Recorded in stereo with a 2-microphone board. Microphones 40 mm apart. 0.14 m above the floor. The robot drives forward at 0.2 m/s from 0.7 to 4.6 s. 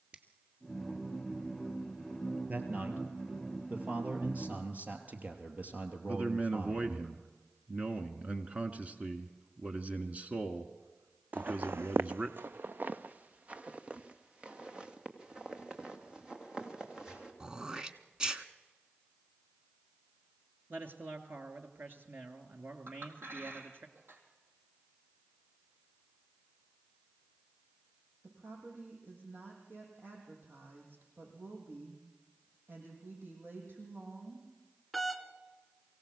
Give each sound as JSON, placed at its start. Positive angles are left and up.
{"t": 0.1, "sound": "a finger snap", "side_deg": -30, "distance_m": 1.9}
{"t": 2.5, "sound": "a man speaking", "side_deg": -45, "distance_m": 2.5}
{"t": 6.1, "sound": "a man speaking", "side_deg": -35, "distance_m": 1.5}
{"t": 11.3, "sound": "footsteps", "side_deg": -45, "distance_m": 0.6}
{"t": 17.4, "sound": "throat clearing", "side_deg": -20, "distance_m": 0.9}
{"t": 20.7, "sound": "a man speaking", "side_deg": -60, "distance_m": 2.0}
{"t": 22.9, "sound": "a clink", "side_deg": -75, "distance_m": 3.0}
{"t": 28.2, "sound": "a woman speaking", "side_deg": -60, "distance_m": 7.5}
{"t": 34.9, "sound": "a doorbell", "side_deg": 0, "distance_m": 1.7}